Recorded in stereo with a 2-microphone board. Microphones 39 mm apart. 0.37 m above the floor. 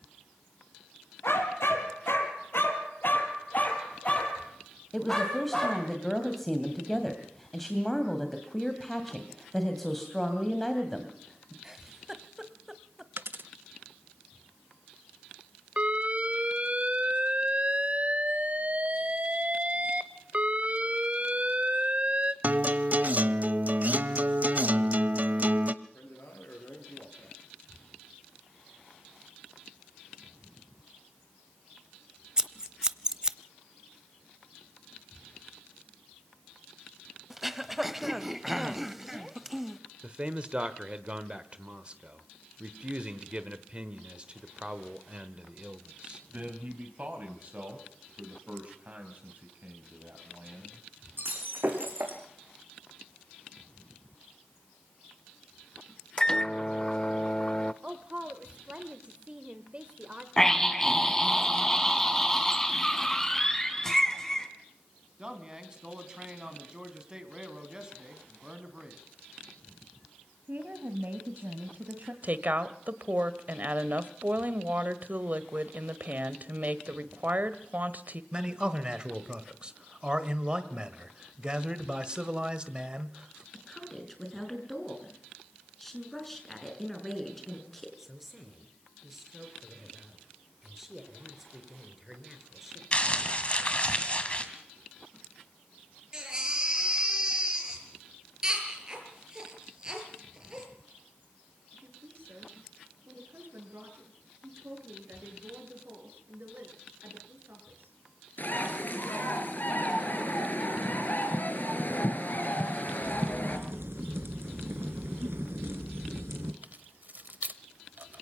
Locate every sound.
1.2 s a dog barking: 85° left, 5 m; by 5.9 s 10° left (ahead or behind), 6 m
4.9 s a woman speaking: 5° left (ahead or behind), 2.5 m
11.6 s a giggle: 10° right (ahead or behind), 1.2 m
13.2 s a dropped coin: 65° right (ahead or behind), 0.5 m
15.8 s an alarm: 35° right (ahead or behind), 1.4 m
22.4 s a guitar: 45° right (ahead or behind), 0.8 m
25.8 s a man speaking: 70° left (ahead or behind), 6 m
32.4 s scissors: 20° right (ahead or behind), 0.7 m
37.3 s throat clearing: 5° right (ahead or behind), 0.9 m
40.0 s a man speaking: 30° right (ahead or behind), 1.2 m
46.3 s a man speaking: 40° right (ahead or behind), 3 m
51.2 s breaking glass: 60° right (ahead or behind), 5.5 m
56.2 s a microwave: 20° left (ahead or behind), 0.6 m
57.8 s a woman speaking: 35° right (ahead or behind), 1.3 m
60.4 s a scream: 10° left (ahead or behind), 3.5 m
65.2 s a man speaking: 20° right (ahead or behind), 3 m
70.5 s a woman speaking: 50° right (ahead or behind), 2.0 m
72.2 s a woman speaking: 50° right (ahead or behind), 1.3 m
78.3 s a man speaking: 25° right (ahead or behind), 1.7 m
83.5 s a woman speaking: 5° left (ahead or behind), 5 m
88.0 s a woman speaking: 5° right (ahead or behind), 4.5 m
92.9 s crumpling: 30° left (ahead or behind), 2.5 m
96.1 s a baby crying: 20° right (ahead or behind), 6.5 m
101.7 s a woman speaking: 70° right (ahead or behind), 7 m
108.4 s a bird: 50° left (ahead or behind), 3 m
113.0 s a crack: 75° right (ahead or behind), 2.5 m
116.6 s keys jangling: 55° right (ahead or behind), 1.1 m